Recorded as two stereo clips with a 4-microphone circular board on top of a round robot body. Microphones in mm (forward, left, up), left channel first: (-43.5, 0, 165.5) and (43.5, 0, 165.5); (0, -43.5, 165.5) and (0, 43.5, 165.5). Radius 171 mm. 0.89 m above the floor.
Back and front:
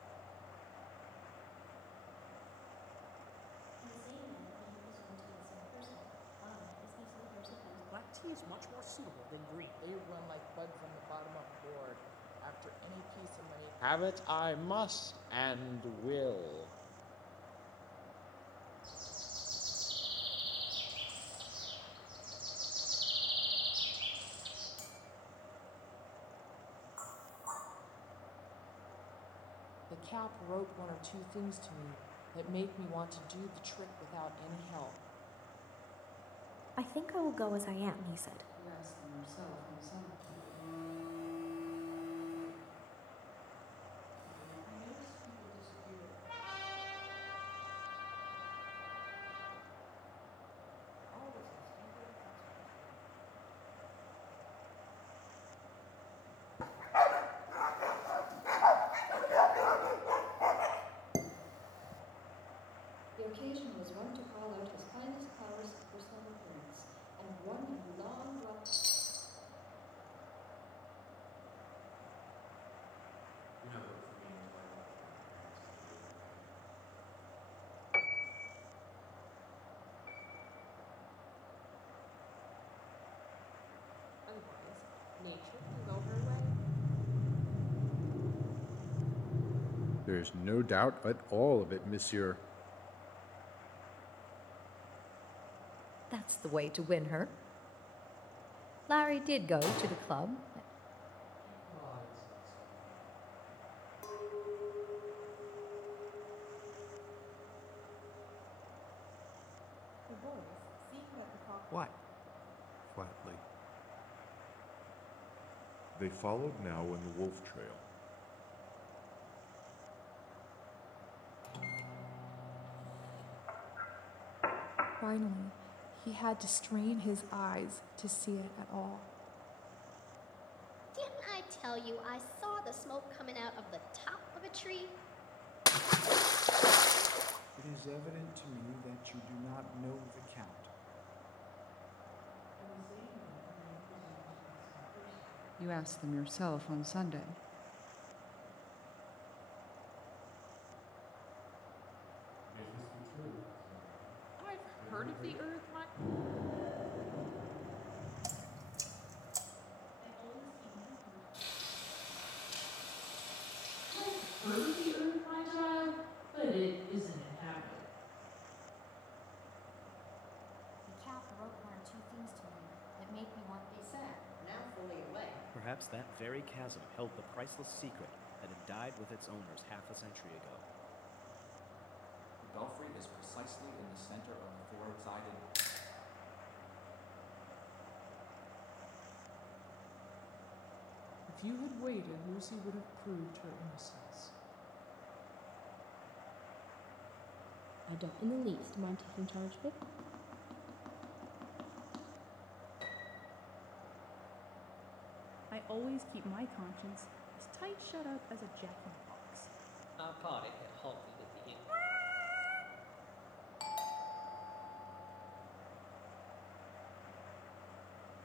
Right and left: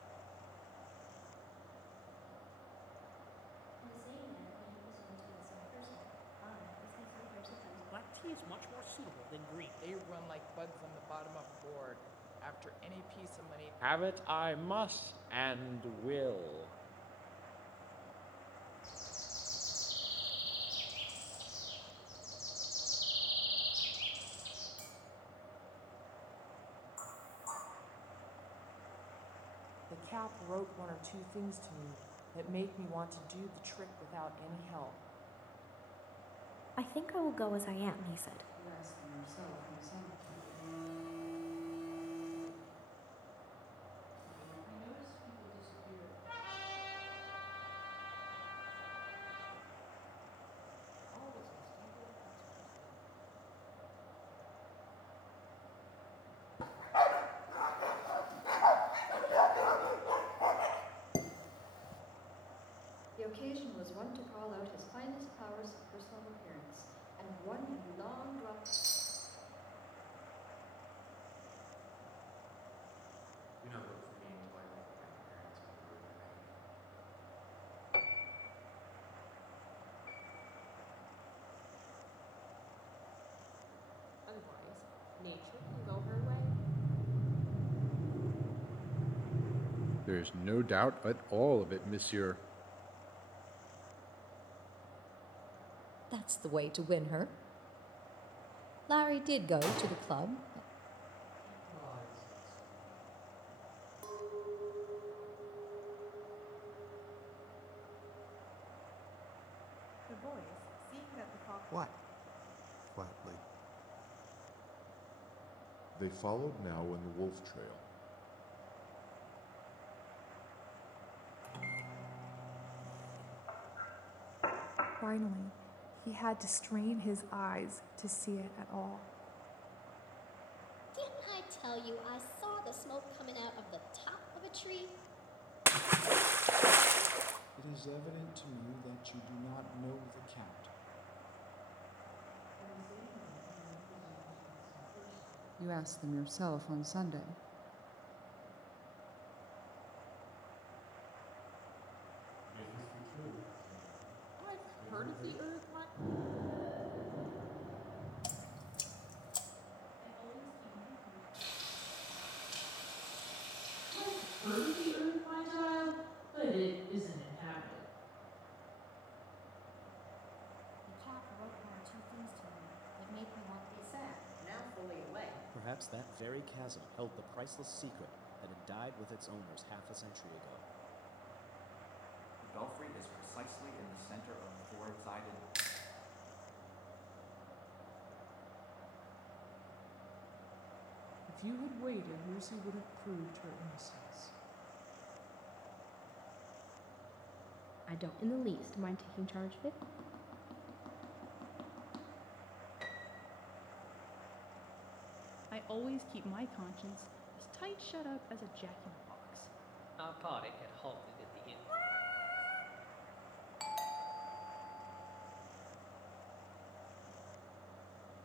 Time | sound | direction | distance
3.8 | a woman speaking | 140° right | 4.5 m
7.9 | a man speaking | 35° right | 1.0 m
9.8 | a woman speaking | straight ahead | 1.1 m
13.8 | a man speaking | 155° left | 0.7 m
18.8 | a bird | 30° right | 2.5 m
24.8 | a clink | 165° left | 3 m
27.0 | knocking | 80° right | 2.5 m
29.9 | a woman speaking | 155° left | 1.0 m
36.8 | a woman speaking | 40° right | 0.9 m
38.6 | a woman speaking | 145° right | 3 m
40.2 | a phone buzzing | 170° right | 5 m
44.6 | a woman speaking | 160° left | 9.5 m
46.2 | a trumpet | 85° right | 6.5 m
51.1 | a man speaking | 105° right | 2.5 m
56.6 | a dog barking | 125° right | 0.7 m
61.1 | dishes clattering | 50° right | 0.6 m
63.2 | a woman speaking | 15° right | 2.5 m
68.7 | a chime | 145° left | 0.8 m
73.6 | a man speaking | 175° left | 2.5 m
77.9 | a piano | 100° right | 0.6 m
80.1 | a piano | 50° right | 2 m
84.3 | a woman speaking | 45° left | 1.2 m
85.6 | breathing | 130° right | 3.5 m
90.1 | a man speaking | 145° left | 0.5 m
96.1 | a woman speaking | 70° left | 0.6 m
99.6 | a gunshot | 175° left | 2.5 m
101.4 | a man speaking | 130° left | 7 m
104.0 | a clink | 125° left | 0.7 m
110.1 | a woman speaking | straight ahead | 1.0 m
111.7 | a man speaking | 115° left | 0.5 m
116.0 | a man speaking | 115° right | 0.9 m
121.4 | a microwave | 160° left | 0.7 m
123.5 | hammering | 125° right | 1.1 m
125.0 | a woman speaking | 150° right | 0.5 m
130.9 | a woman speaking | 100° right | 0.9 m
135.7 | a splash | 150° left | 0.8 m
137.6 | a man speaking | 70° right | 1.0 m
142.6 | a woman speaking | 150° left | 3 m
145.6 | a woman speaking | 100° left | 0.7 m
152.5 | a man speaking | 130° left | 6.5 m
154.4 | a woman speaking | 80° left | 1.3 m
156.0 | an explosion | 140° left | 8.5 m
158.2 | dripping | 55° right | 0.5 m
160.0 | a woman speaking | 145° left | 6.5 m
161.3 | frying | 175° left | 6 m
163.9 | a woman speaking | 140° left | 5.5 m
170.9 | a woman speaking | 90° left | 2.0 m
173.7 | a woman speaking | 160° left | 3 m
175.5 | a man speaking | 110° left | 0.6 m
182.4 | a man speaking | 155° right | 2 m
185.6 | chewing | 170° left | 1.1 m
191.3 | a woman speaking | 135° left | 0.7 m
197.9 | a woman speaking | 15° right | 0.6 m
199.8 | tapping | 90° right | 1.7 m
202.8 | a piano | 175° left | 1.6 m
205.5 | a woman speaking | 30° right | 0.7 m
210.0 | a man speaking | 170° left | 1.9 m
211.7 | singing | 60° right | 1.1 m
213.6 | a doorbell | straight behind | 2.5 m